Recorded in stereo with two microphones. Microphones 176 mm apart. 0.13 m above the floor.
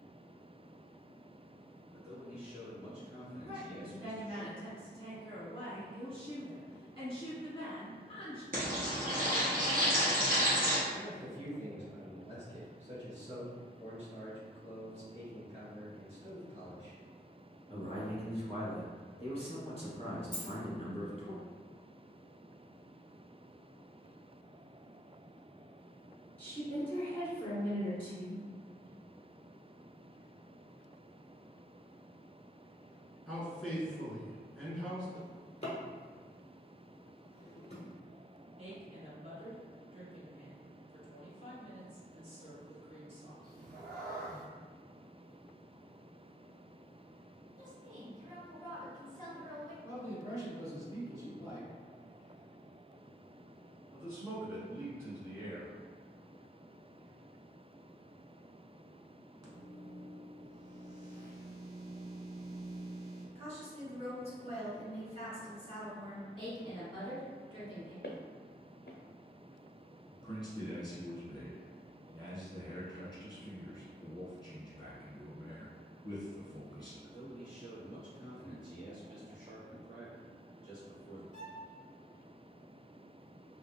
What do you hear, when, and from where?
1.9 s a man speaking: 5° right (ahead or behind), 1.4 m
3.5 s a woman speaking: 30° left (ahead or behind), 1.2 m
8.5 s frying: 55° right (ahead or behind), 1.4 m
10.9 s a man speaking: 40° right (ahead or behind), 1.6 m
17.7 s a man speaking: 35° left (ahead or behind), 1.5 m
20.3 s a dropped coin: 15° right (ahead or behind), 1.2 m
26.4 s a woman speaking: 10° left (ahead or behind), 1.3 m
33.3 s a man speaking: 5° right (ahead or behind), 1.6 m
35.1 s a drawer: 35° left (ahead or behind), 0.9 m
38.6 s a woman speaking: 35° right (ahead or behind), 1.3 m
43.4 s a cat meowing: 55° right (ahead or behind), 1.3 m
47.6 s a woman speaking: 50° right (ahead or behind), 1.7 m
49.8 s a man speaking: 20° right (ahead or behind), 1.1 m
53.9 s a man speaking: 15° right (ahead or behind), 1.1 m
59.4 s a microwave: 25° right (ahead or behind), 0.9 m
63.4 s a woman speaking: 35° right (ahead or behind), 1.8 m
66.4 s a woman speaking: 25° left (ahead or behind), 1.8 m
68.0 s footsteps: 75° left (ahead or behind), 0.7 m
70.1 s a man speaking: 25° left (ahead or behind), 1.1 m
77.0 s a man speaking: 30° right (ahead or behind), 1.9 m
81.3 s a violin: 45° left (ahead or behind), 0.5 m